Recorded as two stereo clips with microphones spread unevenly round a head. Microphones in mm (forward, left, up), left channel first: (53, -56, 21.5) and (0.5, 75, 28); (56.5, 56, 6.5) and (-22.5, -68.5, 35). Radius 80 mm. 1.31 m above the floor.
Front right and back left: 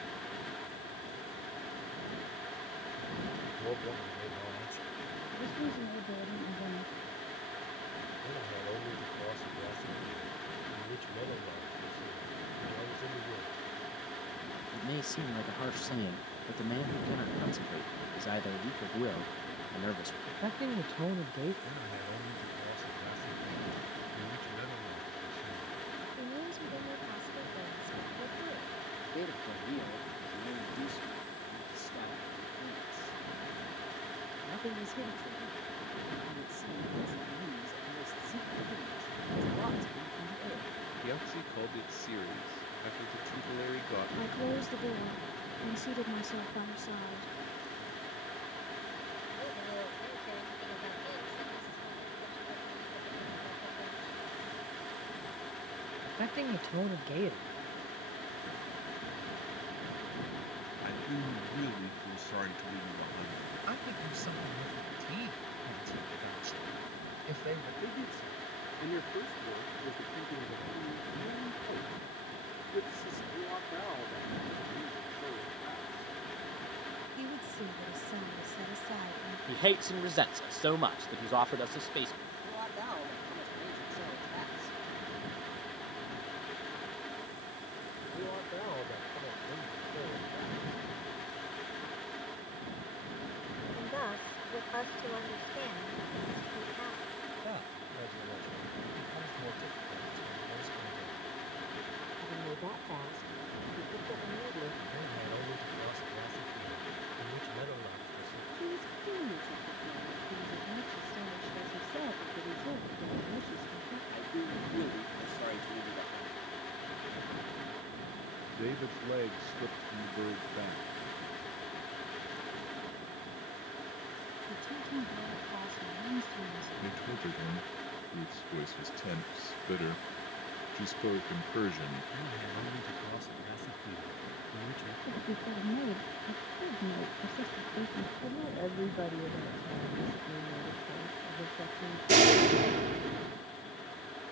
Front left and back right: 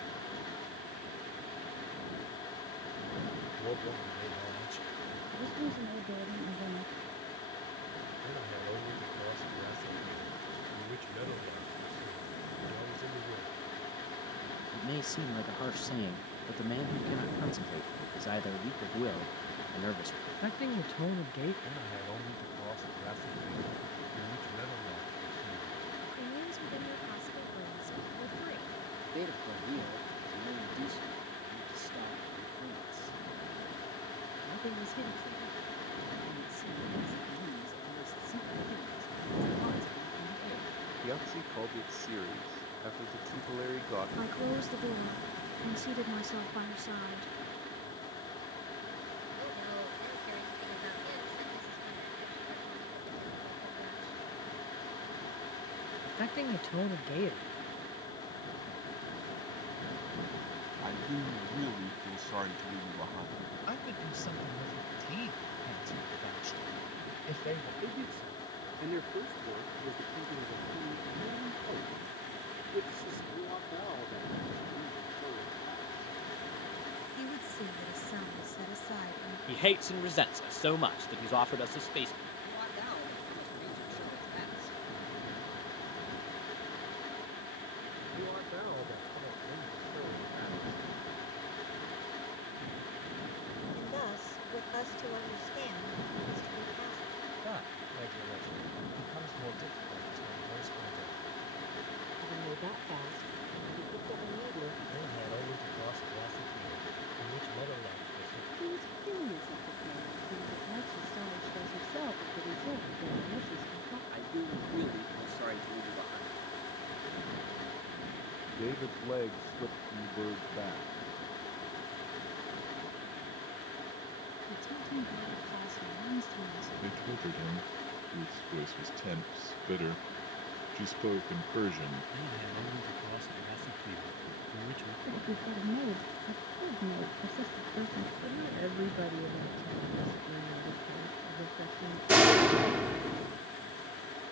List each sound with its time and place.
3.6 s a man speaking: 5° left
5.3 s a woman speaking: 90° right
8.2 s a man speaking: 125° right
14.7 s a man speaking: 5° right
20.3 s a man speaking: 50° left
21.6 s a man speaking: 135° left
26.0 s a woman speaking: 55° left
29.1 s a man speaking: 100° right
34.5 s a man speaking: 45° left
41.0 s a man speaking: 50° right
44.2 s a woman speaking: 120° right
49.4 s a woman speaking: 125° right
56.0 s a man speaking: 80° left
60.8 s a man speaking: 60° right
63.7 s a woman speaking: 105° left
67.8 s a man speaking: 95° right
73.3 s a man speaking: 5° left
77.2 s a woman speaking: 80° left
79.5 s a man speaking: 60° left
82.4 s a man speaking: 45° left
88.1 s a man speaking: 130° right
93.8 s a woman speaking: 10° left
97.4 s a man speaking: 170° left
102.2 s a woman speaking: 175° right
104.9 s a man speaking: 115° left
108.5 s a woman speaking: 165° left
114.1 s a man speaking: 110° right
118.6 s a man speaking: 135° left
124.5 s a woman speaking: 55° left
126.8 s a man speaking: 85° right
132.1 s a man speaking: 95° right
135.1 s a woman speaking: 100° right
138.2 s a woman speaking: 140° right
142.1 s a door slam: 160° left